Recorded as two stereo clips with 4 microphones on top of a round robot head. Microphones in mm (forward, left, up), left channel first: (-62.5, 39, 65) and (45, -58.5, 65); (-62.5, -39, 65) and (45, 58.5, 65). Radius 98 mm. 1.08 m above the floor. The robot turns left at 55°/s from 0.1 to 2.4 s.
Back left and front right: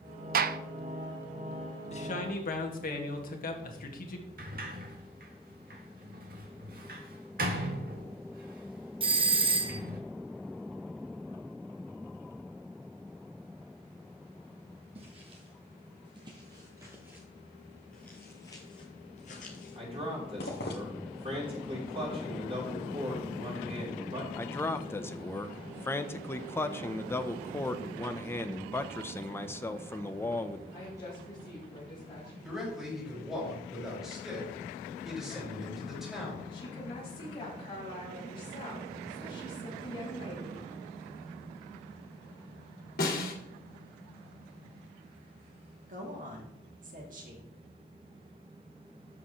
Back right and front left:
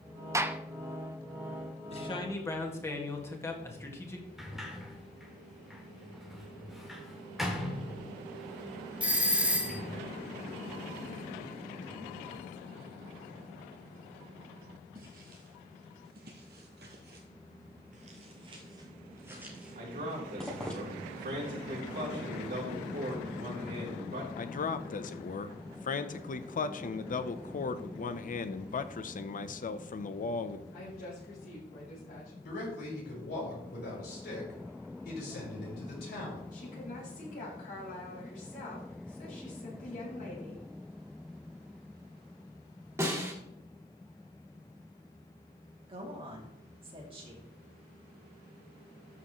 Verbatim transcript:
The shiny brown spaniel took up a strategic... I dropped, as it were, frantically clutching the double cord with one hand and but I dropped, as it were, frantically clutching the double cord with one hand and buttressing myself from the wall with... I have just received my dispatch. Directly he could walk without a stick, he descended into the town. She could not seek out Carlisle herself, so she sent the young lady. Go on, said she.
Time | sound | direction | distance
0.3 | a gunshot | 25° right | 0.5 m
1.9 | a man speaking | straight behind | 2 m
4.4 | a sliding door | 45° right | 0.9 m
9.0 | a doorbell | 35° right | 0.9 m
14.9 | footsteps | 10° left | 2 m
19.8 | a man speaking | 10° left | 5 m
24.4 | a man speaking | 150° right | 0.9 m
30.7 | a woman speaking | 155° right | 5 m
32.5 | a man speaking | 130° right | 6 m
36.5 | a woman speaking | 170° right | 6 m
43.0 | a snare drum | 115° left | 2 m
45.9 | a woman speaking | 10° right | 3 m